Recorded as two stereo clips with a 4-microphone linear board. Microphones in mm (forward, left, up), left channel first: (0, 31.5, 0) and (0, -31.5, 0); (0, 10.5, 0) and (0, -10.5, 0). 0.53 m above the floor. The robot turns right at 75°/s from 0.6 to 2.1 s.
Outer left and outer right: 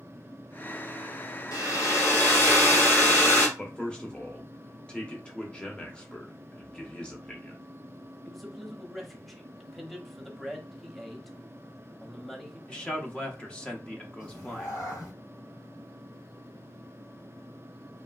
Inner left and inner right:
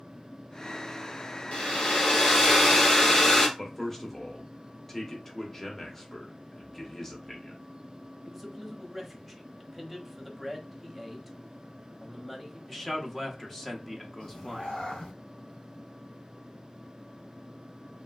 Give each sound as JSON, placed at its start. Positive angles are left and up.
{"t": 1.5, "sound": "a hair dryer", "azimuth_deg": 95, "distance_m": 1.3}
{"t": 3.6, "sound": "a man speaking", "side_deg": 15, "distance_m": 0.7}
{"t": 8.2, "sound": "a man speaking", "side_deg": 0, "distance_m": 0.7}
{"t": 12.7, "sound": "a man speaking", "side_deg": 15, "distance_m": 0.6}
{"t": 14.2, "sound": "a cat meowing", "side_deg": 65, "distance_m": 1.3}